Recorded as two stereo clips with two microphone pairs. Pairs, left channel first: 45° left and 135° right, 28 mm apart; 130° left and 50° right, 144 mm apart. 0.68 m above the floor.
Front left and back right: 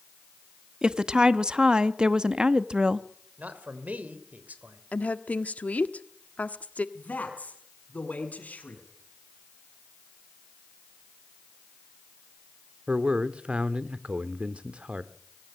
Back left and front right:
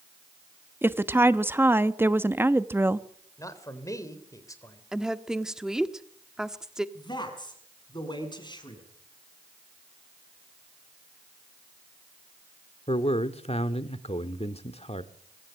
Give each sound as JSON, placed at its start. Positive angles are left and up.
{"t": 0.8, "sound": "a woman speaking", "azimuth_deg": -110, "distance_m": 0.9}
{"t": 3.4, "sound": "a man speaking", "azimuth_deg": -165, "distance_m": 3.0}
{"t": 4.9, "sound": "a woman speaking", "azimuth_deg": 35, "distance_m": 1.3}
{"t": 7.0, "sound": "a man speaking", "azimuth_deg": 70, "distance_m": 6.5}
{"t": 12.9, "sound": "a man speaking", "azimuth_deg": 175, "distance_m": 1.5}